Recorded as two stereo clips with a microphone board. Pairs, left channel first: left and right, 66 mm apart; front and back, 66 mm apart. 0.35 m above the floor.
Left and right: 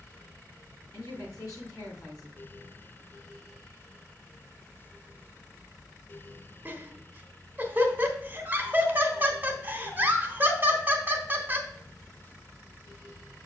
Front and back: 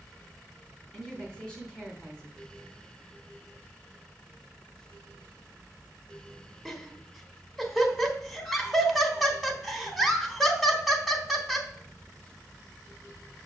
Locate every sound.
0.9 s a woman speaking: 80° left, 3 m
6.7 s laughter: 85° right, 1.3 m